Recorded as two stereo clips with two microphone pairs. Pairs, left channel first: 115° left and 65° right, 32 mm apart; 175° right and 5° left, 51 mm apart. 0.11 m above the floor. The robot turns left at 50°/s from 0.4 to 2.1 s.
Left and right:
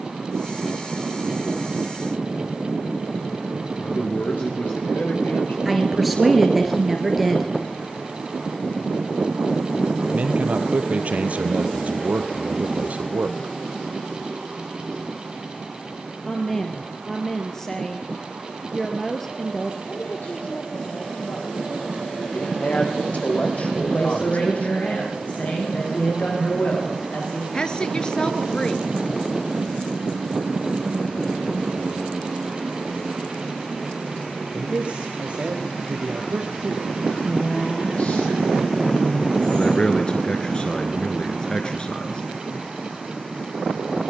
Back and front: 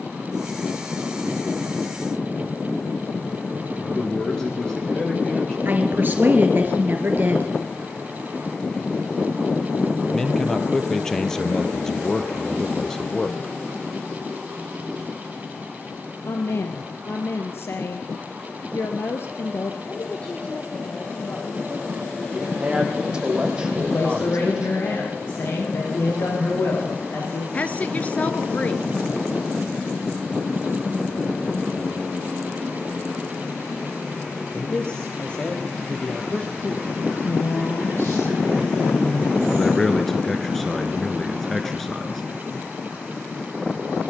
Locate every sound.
3.8 s a man speaking: 110° left, 7.5 m
5.7 s a woman speaking: 20° left, 2 m
10.1 s a man speaking: 95° right, 2 m
16.2 s a woman speaking: 170° right, 1.9 m
19.9 s a woman speaking: 125° left, 3 m
22.3 s a man speaking: 75° left, 5 m
23.8 s a man speaking: 145° left, 8 m
27.5 s a woman speaking: 155° left, 1.5 m
34.5 s a man speaking: 110° right, 3 m
37.1 s a woman speaking: 155° left, 3.5 m
39.5 s a man speaking: 105° left, 1.5 m